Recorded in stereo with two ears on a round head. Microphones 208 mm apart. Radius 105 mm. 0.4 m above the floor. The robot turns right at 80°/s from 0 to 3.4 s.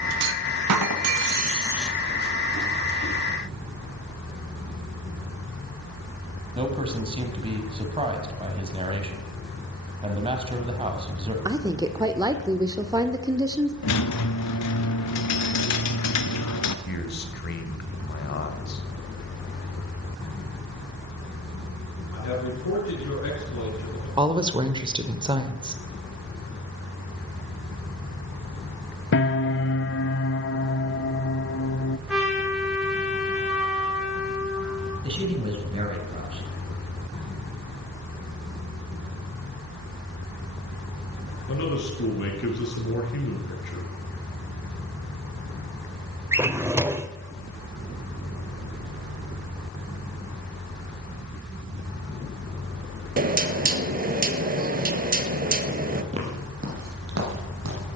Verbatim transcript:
No person seemed to be surprised by his narration, and the master of the house observed, I think it quite likely we shall find the conditions. Tears streamed from my eyes. I have reported your exploits. All of us were interested in science. The shooting was very rushed. Another schoolmate gives us a more human picture.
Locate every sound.
0.2 s a clunk: 130° right, 1.0 m; by 2.0 s 10° left, 1.0 m
6.5 s a man speaking: 25° right (ahead or behind), 3 m
11.4 s a woman speaking: 15° right (ahead or behind), 1.1 m
13.8 s a squeak: 75° left (ahead or behind), 1.1 m
16.9 s a man speaking: 45° left (ahead or behind), 2.5 m
22.1 s a man speaking: 70° left (ahead or behind), 6 m
24.2 s a woman speaking: 20° right (ahead or behind), 1.6 m
29.1 s a piano: 50° left (ahead or behind), 0.5 m
32.1 s a trumpet: centre (ahead or behind), 6 m
35.0 s a man speaking: 25° right (ahead or behind), 6.5 m
41.5 s a man speaking: 45° left (ahead or behind), 5.5 m
46.3 s a drawer: 10° right (ahead or behind), 0.7 m
53.2 s knocking: 35° right (ahead or behind), 1.4 m
56.1 s footsteps: 25° right (ahead or behind), 5 m; by 57.8 s 55° right (ahead or behind), 5 m